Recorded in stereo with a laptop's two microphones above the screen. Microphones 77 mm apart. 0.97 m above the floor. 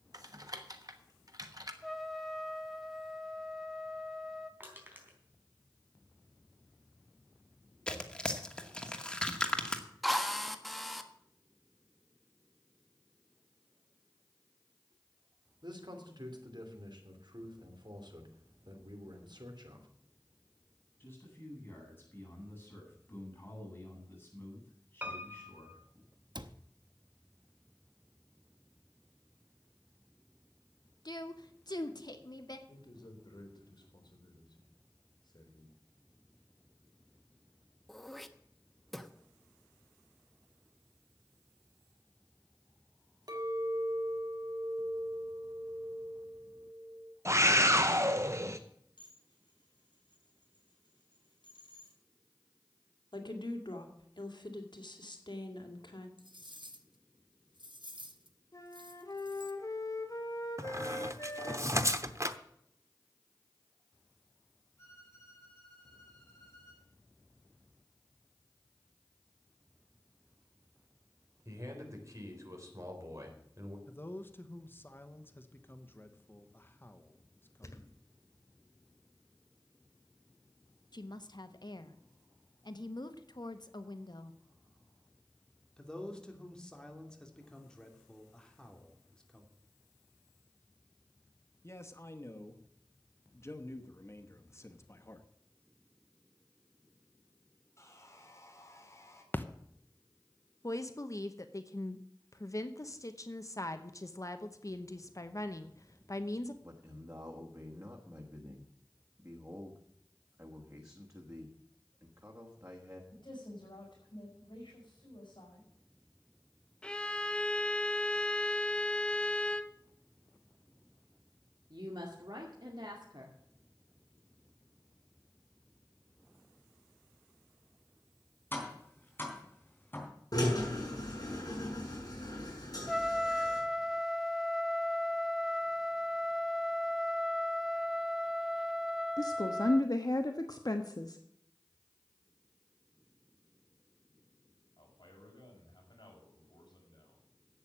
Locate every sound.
0.1 s typing on a keyboard: 50° right (ahead or behind), 1.2 m
1.8 s a trumpet: centre (ahead or behind), 1.3 m
4.6 s crushing: 25° right (ahead or behind), 3.5 m
7.9 s tearing paper: 10° left (ahead or behind), 1.1 m
10.0 s a drill: centre (ahead or behind), 1.4 m
15.6 s a man speaking: 70° right (ahead or behind), 3 m
21.0 s a man speaking: 25° left (ahead or behind), 9 m
25.0 s a piano: 25° right (ahead or behind), 1.7 m
26.4 s a cupboard door: 70° right (ahead or behind), 0.8 m
31.1 s a woman speaking: 60° left (ahead or behind), 1.8 m
32.7 s a man speaking: 65° left (ahead or behind), 4 m
37.9 s throat clearing: centre (ahead or behind), 0.7 m
43.3 s a clink: 60° right (ahead or behind), 3 m
47.2 s a scream: 40° right (ahead or behind), 0.7 m
49.0 s dishes clattering: 70° left (ahead or behind), 5.5 m
53.1 s a woman speaking: 75° left (ahead or behind), 2 m
56.2 s cutlery clinking: 85° right, 1.3 m
58.5 s a flute: 45° left (ahead or behind), 2 m
60.6 s a squeak: 40° right (ahead or behind), 0.7 m
64.8 s a violin: 35° left (ahead or behind), 7.5 m
71.5 s a man speaking: 40° right (ahead or behind), 4 m
73.9 s a man speaking: 25° left (ahead or behind), 1.0 m
77.6 s a thud: 40° left (ahead or behind), 1.7 m
80.9 s a woman speaking: 65° left (ahead or behind), 1.0 m
85.8 s a man speaking: 10° left (ahead or behind), 3 m
91.6 s a man speaking: 35° left (ahead or behind), 0.9 m
97.8 s sawing: 35° left (ahead or behind), 3 m
99.3 s a splash: 25° left (ahead or behind), 1.0 m
100.6 s a woman speaking: 45° left (ahead or behind), 0.9 m
106.6 s a man speaking: 35° right (ahead or behind), 1.3 m
113.1 s a woman speaking: 80° left, 5.5 m
116.8 s a violin: 15° left (ahead or behind), 0.5 m
121.7 s a woman speaking: 65° right (ahead or behind), 2 m
128.5 s tapping: 25° left (ahead or behind), 4 m
130.3 s a drill: 50° left (ahead or behind), 7 m
132.9 s a trumpet: 5° right (ahead or behind), 0.5 m
139.2 s a woman speaking: 55° left (ahead or behind), 1.1 m
144.8 s a man speaking: 70° left (ahead or behind), 5 m